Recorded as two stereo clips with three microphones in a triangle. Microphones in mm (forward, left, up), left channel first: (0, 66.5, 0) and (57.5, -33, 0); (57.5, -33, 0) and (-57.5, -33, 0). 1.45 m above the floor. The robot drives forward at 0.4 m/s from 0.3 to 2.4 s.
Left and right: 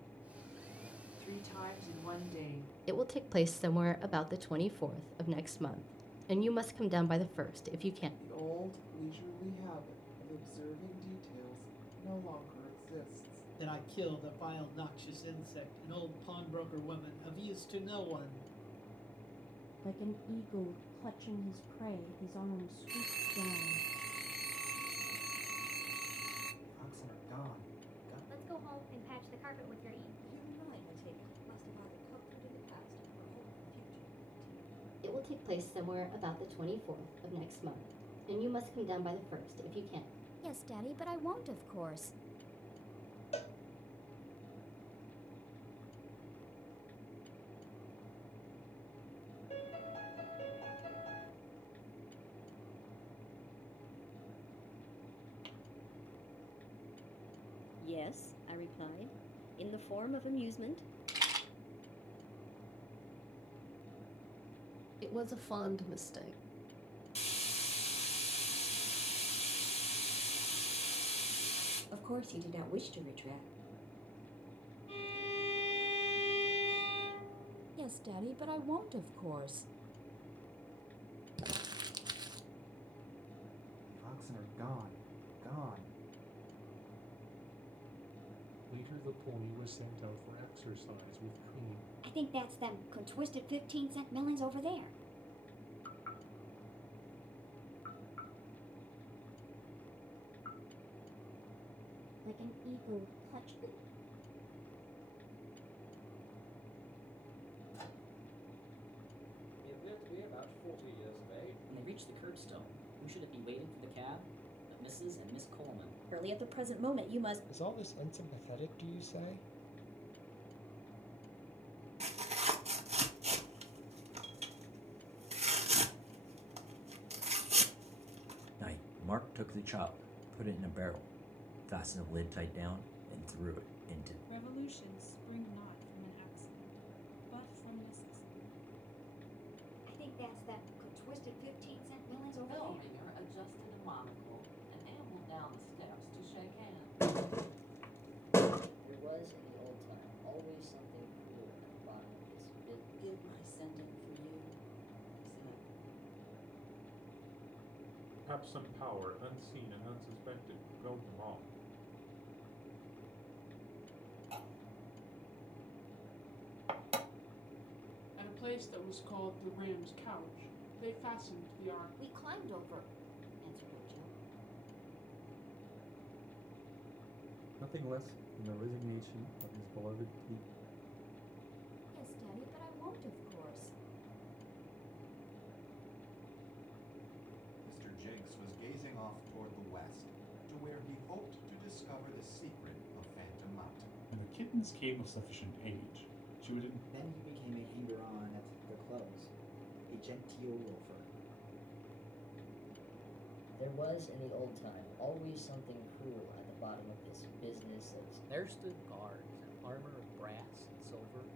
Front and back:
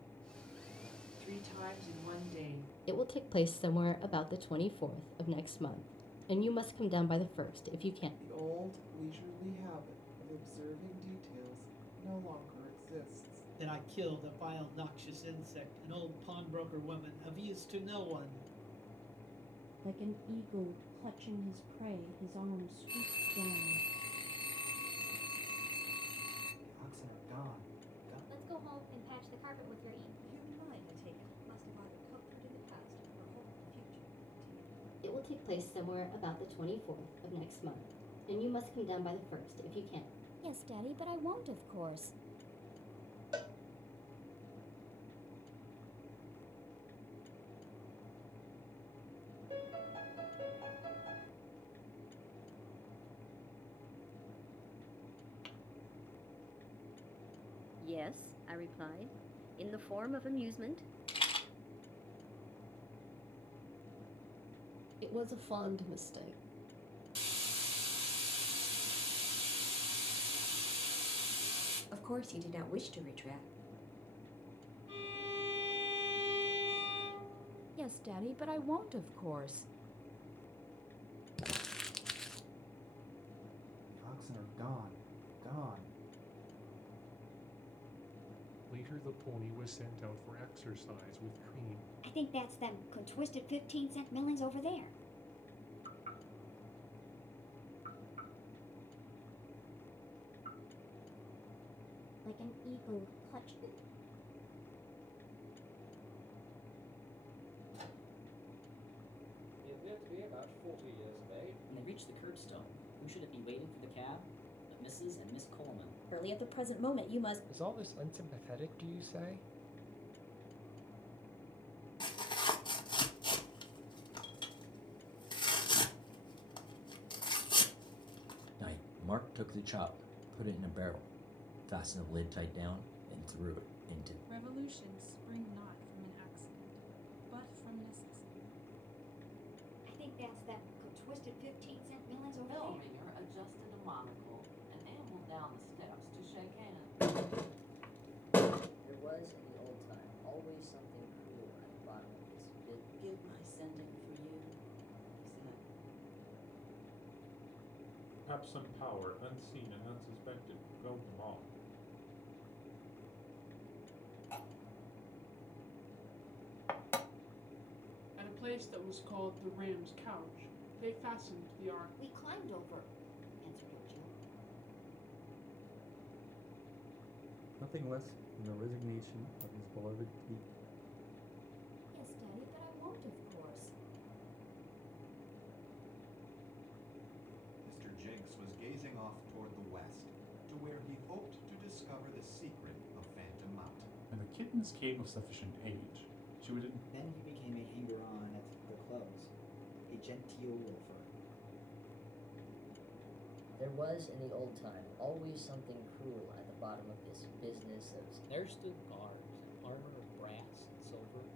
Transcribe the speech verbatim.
Three times in one day. It will take place somewhere about the twenty-fourth of next month, and you must come down by the first if you can. The old, leisurely habit of observing details no longer exists. That I killed a vile, noxious insect, an old pawnbroker woman of use to no one. Like an eagle clutching his prey, his arm swoops down. Oxen are gone. Gone. Let's go home and patch the carpet with your ink. The human mind, I take it, must have either comforted in the past or hope in the future. It will take place somewhere about the twenty-fourth of next month, and you must come down by the first if you can. Yes, Daddy, but I won't, of course. Yes, I replied, in the form of amusement. It was a fond mistake. Of course, he did not wish to retract. Yes, Daddy, but I won't, of course. Oxen are gone, gone. Later, the pony was sent out for exercise with cream. I think that's them twisted fifteen cent melons over there. Like an eagle clutched it. He appeared to be about forty years of age. When they reached the curbstone, who should it be waiting for the cab? But Missus and Miss Coleman. Early at the present moment, you must... Is all this unsympathetic, do you say? Now, Mark took the chop, put it in a barrel, fastened the lid tight down, and threw it into... Revolutions spring not from an accident, but from necessity. I think that's that twisted fifteen cent melons over there. Bellringer adjusted a monocle and ambled down the steps to shake hands. There was, in the old time, always something cooler at the bottom of this bit. Give my sending for you, he said. Perhaps some power, unseen and unsuspected, drove them all. At a place that was called the Ram's Couch, they fastened the ark. We climbed over, answered Ocho. Nothing less than the resignation of his beloved Pete. Yes, Daddy, but I won't, of course. Mister Jinks was gazing off toward the west, to where he hoped to discover the secret of Phantom Mountain. When the kittens came of sufficient age, she would... Then he became a hanger-on at the clubs, a genteel loafer. There was, in the old time, always something cruel at the bottom of this business of... There stood guards in armor of brass and silver,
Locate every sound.
1.2 s a woman speaking: 175° right, 4 m
2.9 s a woman speaking: 35° left, 0.8 m
8.2 s a woman speaking: 170° left, 2.5 m
13.6 s a man speaking: 165° left, 2.0 m
19.8 s a woman speaking: 175° left, 0.9 m
22.9 s a phone ringing: 30° left, 1.1 m
26.6 s a man speaking: straight behind, 4 m
28.3 s a woman speaking: 135° right, 1.9 m
30.2 s a woman speaking: 170° left, 3.5 m
35.0 s a woman speaking: 30° right, 1.8 m
40.4 s a woman speaking: 150° right, 0.6 m
43.3 s a cowbell: 130° left, 1.6 m
49.5 s a piano: 145° left, 3.5 m
55.5 s tapping: 85° right, 1.8 m
57.8 s a woman speaking: 100° left, 0.6 m
61.1 s a rattle: 15° right, 1.4 m
65.0 s a woman speaking: 150° right, 1.4 m
67.2 s frying: 145° left, 3.5 m
71.9 s a woman speaking: 90° right, 2.5 m
74.9 s a violin: 145° left, 3.5 m
77.8 s a woman speaking: 100° right, 0.8 m
81.4 s crumpling: 85° right, 0.7 m
83.9 s a man speaking: 125° right, 1.0 m
88.7 s a man speaking: 95° right, 1.5 m
92.0 s a woman speaking: 20° right, 1.2 m
95.8 s knocking: 175° right, 3 m
102.2 s a woman speaking: 75° right, 1.1 m
103.6 s a giggle: 175° right, 3.5 m
107.7 s a microwave: 175° right, 4 m
109.6 s a man speaking: 160° left, 3 m
111.7 s a man speaking: 30° right, 1.7 m
116.1 s a woman speaking: 35° right, 1.2 m
117.5 s a man speaking: 105° left, 1.0 m
122.0 s tearing paper: 45° right, 1.1 m
128.6 s a man speaking: 125° right, 1.4 m
134.3 s a woman speaking: 140° left, 1.2 m
139.9 s a woman speaking: straight behind, 4.5 m
142.3 s a woman speaking: 160° left, 4 m
147.0 s a thud: 65° left, 1.0 m
148.8 s a man speaking: 65° right, 2.0 m
152.9 s a woman speaking: 165° left, 4 m
158.3 s a man speaking: 25° right, 1.5 m
164.3 s cutlery clinking: 70° right, 1.2 m
168.2 s a woman speaking: 160° left, 2.5 m
172.0 s a woman speaking: 20° right, 1.8 m
177.6 s a man speaking: 115° right, 1.6 m
179.4 s a ringtone: 150° left, 2.5 m
181.9 s a woman speaking: 155° right, 2.5 m
187.7 s a man speaking: 170° left, 4.5 m
194.1 s a man speaking: 140° left, 2.5 m
196.9 s a man speaking: 20° right, 1.4 m
203.5 s a man speaking: 135° left, 1.9 m
208.3 s a man speaking: 10° left, 1.0 m